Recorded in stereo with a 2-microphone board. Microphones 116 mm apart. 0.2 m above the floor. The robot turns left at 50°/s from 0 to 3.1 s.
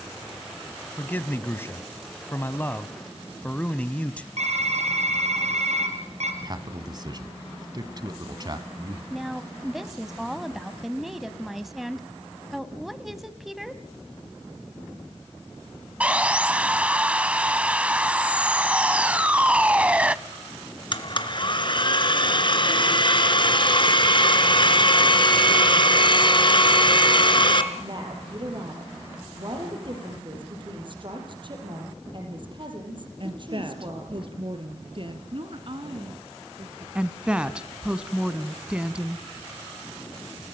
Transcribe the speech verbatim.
Forgive me, Grusha, for my love, for ruining you too. Capital decision. Stick to it, little chap. Now, this is all about the native mice, and... Oh, what is it, Peter? Post-mortem, Danton. Nor I. And that post-mortem, Danton.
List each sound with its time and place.
1.0 s a man speaking: 15° left (ahead or behind), 1.0 m; by 4.3 s 10° left (ahead or behind), 1.0 m
4.4 s typing on a keyboard: 75° right (ahead or behind), 4 m
6.4 s a man speaking: 40° right (ahead or behind), 1.8 m
9.1 s a woman speaking: centre (ahead or behind), 1.0 m
16.0 s sawing: 10° right (ahead or behind), 0.6 m
20.9 s a blender: 45° left (ahead or behind), 2.0 m
27.8 s a woman speaking: 45° right (ahead or behind), 6.5 m
33.2 s a woman speaking: 50° right (ahead or behind), 3.5 m
35.3 s a woman speaking: 50° right (ahead or behind), 2.0 m
37.0 s a woman speaking: 10° right (ahead or behind), 1.3 m